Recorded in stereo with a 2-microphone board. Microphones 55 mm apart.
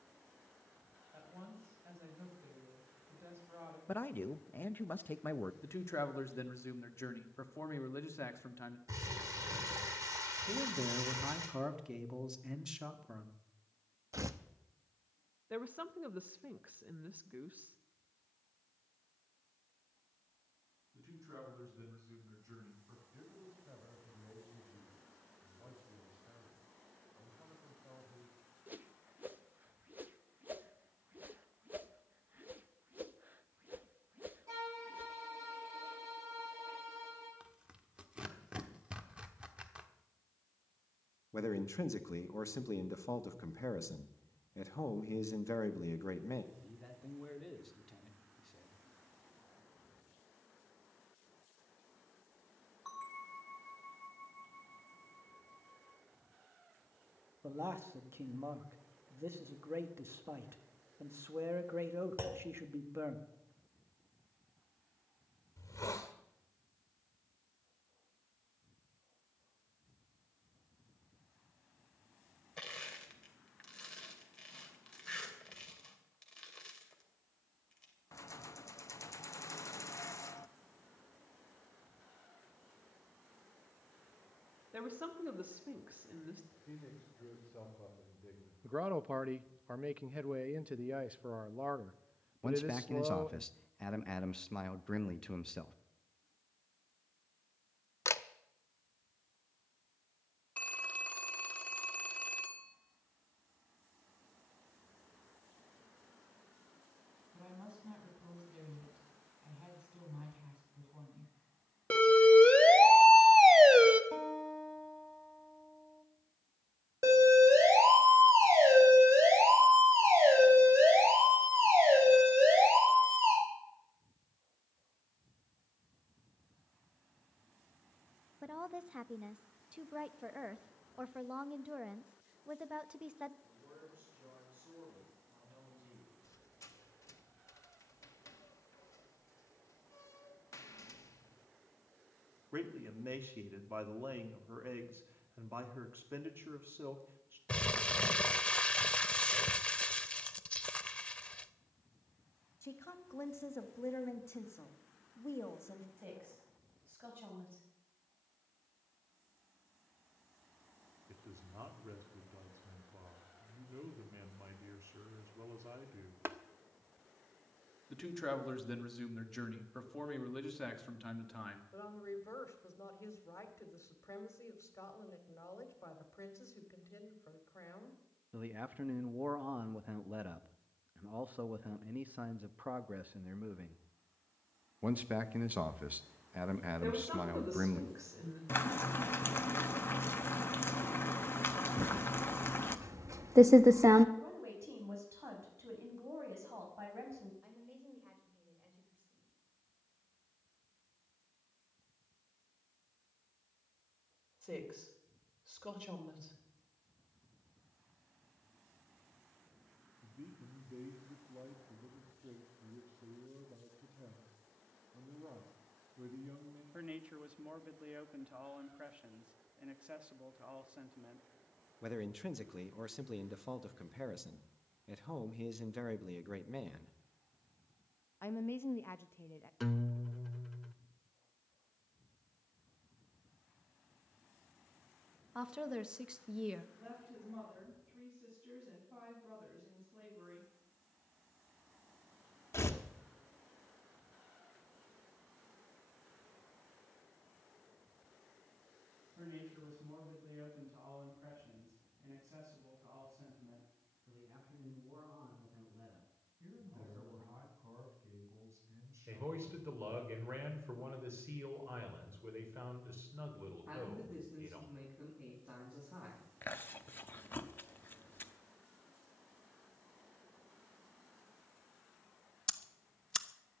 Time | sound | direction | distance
1.1 | a woman speaking | 50° right (ahead or behind) | 5 m
3.9 | a man speaking | 35° left (ahead or behind) | 0.5 m
5.6 | a man speaking | 55° left (ahead or behind) | 1.3 m
8.9 | crumpling | 85° right | 3.5 m
10.5 | a man speaking | 15° right (ahead or behind) | 1.5 m
14.1 | tearing paper | 80° right | 0.7 m
15.5 | a woman speaking | 30° right (ahead or behind) | 0.7 m
20.9 | a man speaking | 80° right | 7.5 m
23.1 | a man speaking | 25° right (ahead or behind) | 5.5 m
28.7 | a whoosh | 35° right (ahead or behind) | 0.6 m
34.5 | a violin | 85° right | 10 m
37.4 | tearing paper | 20° right (ahead or behind) | 1.3 m
41.3 | a man speaking | 70° left (ahead or behind) | 1.1 m
46.5 | a man speaking | 5° left (ahead or behind) | 2.5 m
52.9 | a bell | 5° right (ahead or behind) | 2 m
57.4 | a man speaking | 55° right (ahead or behind) | 1.5 m
62.2 | a clunk | 50° right (ahead or behind) | 1.6 m
65.6 | a hiss | 85° left | 1.5 m
72.6 | crushing | 15° left (ahead or behind) | 2.5 m
78.1 | keys jangling | 70° left (ahead or behind) | 0.6 m
84.7 | a woman speaking | 30° right (ahead or behind) | 1.9 m
86.5 | a man speaking | 20° left (ahead or behind) | 3.5 m
88.6 | a man speaking | 25° right (ahead or behind) | 0.6 m
92.4 | a man speaking | 15° left (ahead or behind) | 0.6 m
98.0 | a camera shutter | 60° left (ahead or behind) | 0.5 m
100.6 | a phone ringing | 25° left (ahead or behind) | 1.2 m
107.3 | a woman speaking | 20° right (ahead or behind) | 6.5 m
111.9 | a siren | 30° left (ahead or behind) | 2 m
114.1 | a guitar | 15° left (ahead or behind) | 1.6 m
117.0 | a siren | 75° right (ahead or behind) | 4.5 m
128.4 | a woman speaking | 20° right (ahead or behind) | 0.6 m
133.4 | a man speaking | 35° right (ahead or behind) | 9.5 m
136.2 | a squeak | 75° left (ahead or behind) | 1.1 m
142.5 | a man speaking | 45° right (ahead or behind) | 1.8 m
147.5 | crumpling | 20° left (ahead or behind) | 0.6 m
152.6 | a woman speaking | 55° left (ahead or behind) | 1.7 m
156.0 | a woman speaking | 45° right (ahead or behind) | 5.5 m
161.1 | a man speaking | 60° right (ahead or behind) | 2.5 m
166.2 | tapping | 45° right (ahead or behind) | 0.7 m
167.9 | a man speaking | 5° left (ahead or behind) | 2 m
171.7 | a woman speaking | 60° left (ahead or behind) | 2.5 m
178.3 | a man speaking | 30° right (ahead or behind) | 0.8 m
184.8 | a man speaking | 30° right (ahead or behind) | 0.9 m
186.8 | a woman speaking | 65° right (ahead or behind) | 4.5 m
188.5 | frying | 45° left (ahead or behind) | 0.9 m
191.8 | typing on a keyboard | 70° right (ahead or behind) | 0.8 m
194.2 | a woman speaking | 60° right (ahead or behind) | 5 m
197.4 | a woman speaking | 35° right (ahead or behind) | 5 m
204.4 | a woman speaking | 20° right (ahead or behind) | 2.5 m
210.0 | a man speaking | 50° right (ahead or behind) | 1.8 m
216.7 | a man speaking | 20° right (ahead or behind) | 1.3 m
221.8 | a man speaking | 10° right (ahead or behind) | 0.8 m
228.2 | a woman speaking | 45° left (ahead or behind) | 0.6 m
229.6 | a guitar | centre (ahead or behind) | 0.7 m
235.3 | a woman speaking | 15° right (ahead or behind) | 1.0 m
236.8 | a woman speaking | 40° right (ahead or behind) | 7 m
242.5 | tearing paper | 55° left (ahead or behind) | 1.2 m
249.2 | a man speaking | 85° right | 6.5 m
254.1 | a man speaking | 75° right (ahead or behind) | 8 m
256.4 | a man speaking | 65° right (ahead or behind) | 6 m
259.1 | a man speaking | 55° right (ahead or behind) | 4 m
263.7 | a man speaking | 35° right (ahead or behind) | 6.5 m
266.4 | chewing | 40° left (ahead or behind) | 0.9 m
272.5 | ticking | 10° left (ahead or behind) | 0.8 m